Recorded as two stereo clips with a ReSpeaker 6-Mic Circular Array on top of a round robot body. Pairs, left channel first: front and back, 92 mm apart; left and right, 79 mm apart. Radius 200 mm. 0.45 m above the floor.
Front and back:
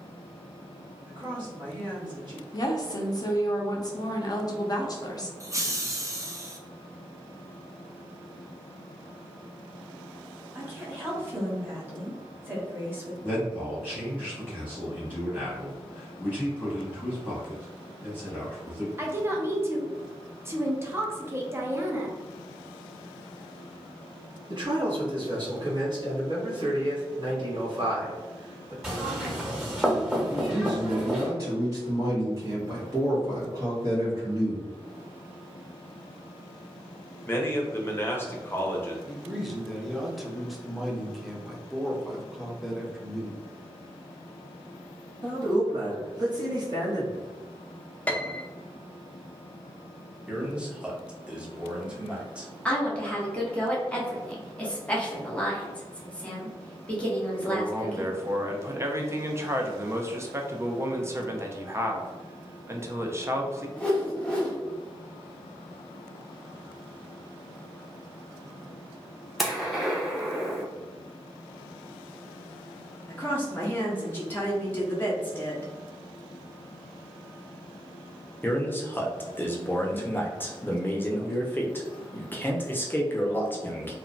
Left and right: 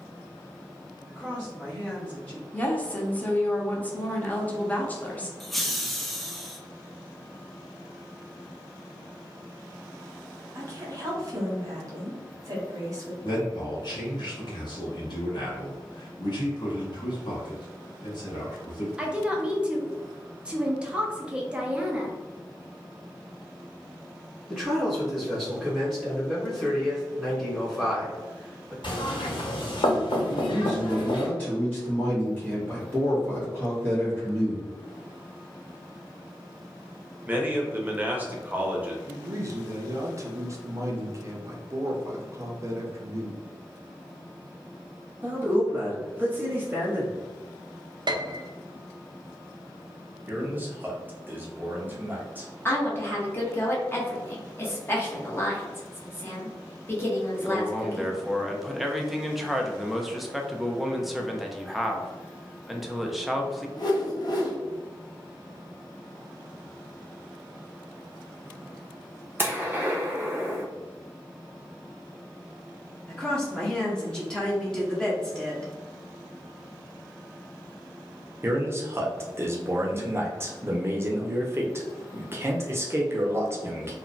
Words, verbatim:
Crossed my hands at you. Yes, and so you are once more ineligible bachelors. I can't help feeling badly, said Grace with... Then Paul changed the castle into an apple, which he put into his pocket and set out with it. I did not mean to, to intoxicate Diana. The trials with this vessel commenced on November thirtieth, nineteen oh five. It is not to reach the mining camp by four or five o'clock that afternoon. Many of the monastic colleges. The reason they ought to reach the mining camp by four or five o'clock that afternoon. Hou op, lad. Let's see these standing. Here in this hut is boring tonight. I want to have a good go at everything, especially the lions, said Sam, beginning with his last long, therefore, and put everything in charge of the most respectable woman servant that you have, until it shall please. I crossed my hands and she tied me to the bedstead. Here in this hut is born tonight the maiden of your fate. You can't escape your lot, young king.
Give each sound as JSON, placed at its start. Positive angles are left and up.
{"t": 1.0, "sound": "a woman speaking", "azimuth_deg": 165, "distance_m": 1.6}
{"t": 2.5, "sound": "a woman speaking", "azimuth_deg": 25, "distance_m": 0.9}
{"t": 5.4, "sound": "laughter", "azimuth_deg": 175, "distance_m": 0.9}
{"t": 10.6, "sound": "a woman speaking", "azimuth_deg": -120, "distance_m": 1.5}
{"t": 13.2, "sound": "a man speaking", "azimuth_deg": 75, "distance_m": 1.3}
{"t": 19.0, "sound": "a woman speaking", "azimuth_deg": -155, "distance_m": 0.9}
{"t": 24.5, "sound": "a man speaking", "azimuth_deg": -170, "distance_m": 1.9}
{"t": 28.8, "sound": "knocking", "azimuth_deg": 95, "distance_m": 1.2}
{"t": 30.3, "sound": "a man speaking", "azimuth_deg": 150, "distance_m": 1.5}
{"t": 37.2, "sound": "a man speaking", "azimuth_deg": -40, "distance_m": 0.9}
{"t": 39.1, "sound": "a man speaking", "azimuth_deg": -90, "distance_m": 0.9}
{"t": 45.2, "sound": "a man speaking", "azimuth_deg": -150, "distance_m": 1.4}
{"t": 48.1, "sound": "a piano", "azimuth_deg": -75, "distance_m": 0.5}
{"t": 50.3, "sound": "a man speaking", "azimuth_deg": -120, "distance_m": 1.1}
{"t": 52.6, "sound": "a woman speaking", "azimuth_deg": 65, "distance_m": 1.3}
{"t": 57.5, "sound": "a man speaking", "azimuth_deg": -175, "distance_m": 0.7}
{"t": 63.8, "sound": "a whoosh", "azimuth_deg": 75, "distance_m": 1.0}
{"t": 69.4, "sound": "a gunshot", "azimuth_deg": -95, "distance_m": 1.0}
{"t": 73.1, "sound": "a woman speaking", "azimuth_deg": 20, "distance_m": 0.9}
{"t": 78.4, "sound": "a man speaking", "azimuth_deg": -55, "distance_m": 0.8}